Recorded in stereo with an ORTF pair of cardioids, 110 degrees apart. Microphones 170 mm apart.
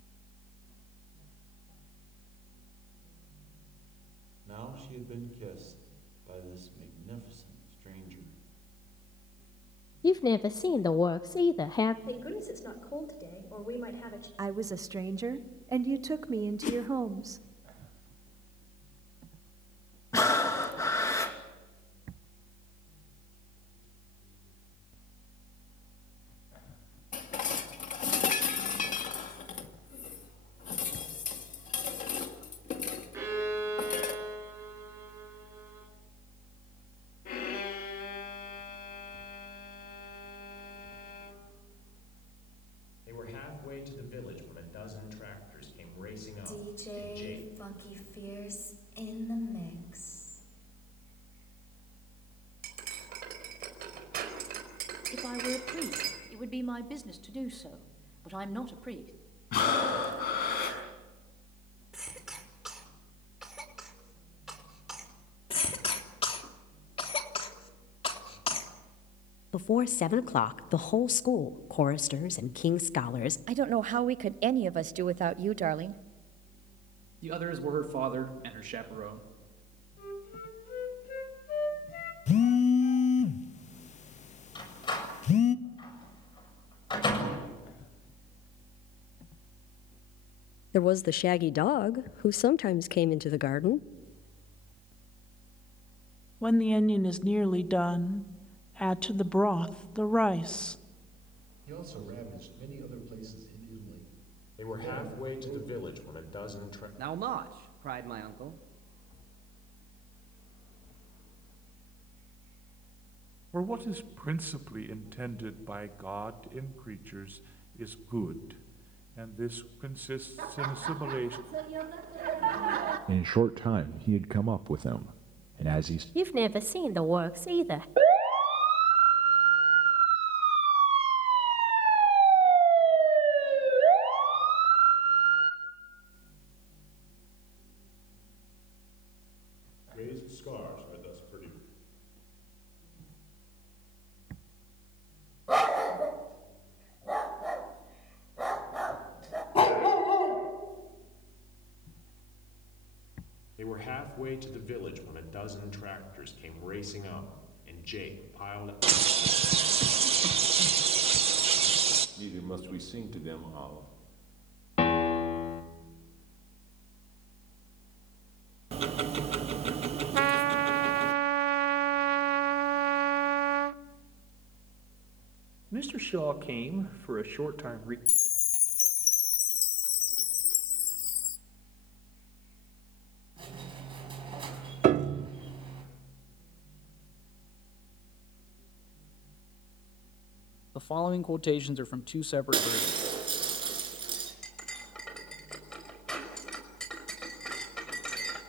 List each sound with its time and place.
4.5 s a man speaking: 40° right, 5.5 m
10.0 s a woman speaking: 20° left, 0.6 m
12.1 s a woman speaking: 15° left, 5 m
14.4 s a woman speaking: 20° right, 1.4 m
16.6 s a whoosh: 50° left, 1.1 m
20.1 s breathing: 15° left, 3 m
27.1 s dishes clattering: 50° left, 2.5 m
33.1 s a violin: 15° right, 8 m
37.2 s a violin: 60° left, 2.5 m
43.1 s a man speaking: 70° left, 7.5 m
46.5 s a woman speaking: 15° left, 7.5 m
52.6 s cutlery clinking: 65° right, 4.5 m
55.1 s a woman speaking: straight ahead, 3 m
59.5 s breathing: 70° left, 7 m
61.9 s a cough: 5° right, 6 m
65.5 s a cough: 35° left, 3.5 m
69.5 s a woman speaking: 50° left, 0.9 m
73.5 s a woman speaking: 50° right, 0.9 m
77.2 s a man speaking: 50° right, 3 m
80.0 s a flute: 65° left, 4 m
82.3 s a phone buzzing: 45° left, 0.9 m
84.5 s a door slam: 25° left, 7.5 m
90.7 s a woman speaking: 60° left, 0.5 m
96.4 s a woman speaking: 5° left, 1.1 m
101.7 s a man speaking: 65° right, 8 m
104.6 s a man speaking: 30° left, 5 m
107.0 s a man speaking: 60° right, 1.6 m
113.5 s a man speaking: 10° right, 1.9 m
120.4 s laughter: 60° right, 3.5 m
123.1 s a man speaking: 30° right, 0.6 m
126.2 s a woman speaking: 10° right, 1.1 m
128.0 s a siren: 40° right, 3 m
139.9 s a man speaking: 55° left, 5 m
145.5 s a dog barking: straight ahead, 4 m
149.6 s a dog barking: 35° left, 5 m
153.6 s a man speaking: 50° left, 4.5 m
158.8 s a bird: 35° right, 1.3 m
162.2 s a man speaking: 25° right, 3 m
164.8 s a piano: 40° left, 3 m
168.7 s ticking: 40° right, 1.1 m
170.1 s a trumpet: 65° right, 0.6 m
175.7 s a man speaking: 15° right, 2.5 m
178.1 s a chime: 65° left, 0.6 m
183.4 s a squeak: 30° right, 5.5 m
184.8 s a piano: 50° right, 0.9 m
190.8 s a man speaking: 30° left, 0.5 m
192.5 s breaking glass: 30° right, 6 m
194.4 s cutlery clinking: 5° left, 5.5 m